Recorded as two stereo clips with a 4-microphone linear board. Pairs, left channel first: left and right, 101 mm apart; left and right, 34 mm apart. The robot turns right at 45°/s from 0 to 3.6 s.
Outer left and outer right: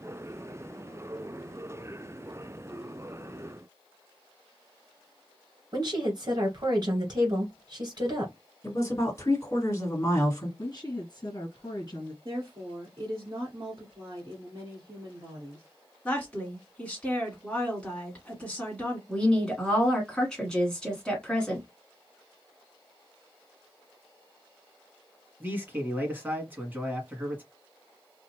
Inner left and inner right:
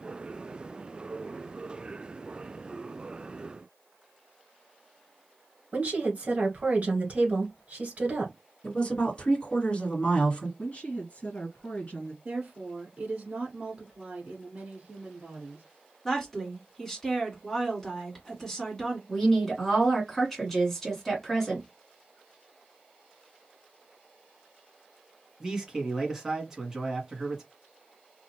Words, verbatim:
When she had set our porridge on the table, she stood up. It was about three quarters of a mile from when she had set our porridge on the therefore it is not multiplied in the many human bodies. Lastly, he stared wild-eyed at the sardonic. We need all our cartridges just at present. These Katie laid aside to enjoy after her return.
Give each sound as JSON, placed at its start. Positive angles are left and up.
{"t": 5.7, "sound": "a woman speaking", "side_deg": -45, "distance_m": 1.7}
{"t": 8.6, "sound": "a woman speaking", "side_deg": 25, "distance_m": 2.0}
{"t": 10.6, "sound": "a woman speaking", "side_deg": 40, "distance_m": 1.8}
{"t": 12.2, "sound": "a woman speaking", "side_deg": -40, "distance_m": 1.5}
{"t": 16.1, "sound": "a woman speaking", "side_deg": 15, "distance_m": 1.7}
{"t": 19.1, "sound": "a woman speaking", "side_deg": 10, "distance_m": 1.5}
{"t": 25.4, "sound": "a man speaking", "side_deg": -20, "distance_m": 1.2}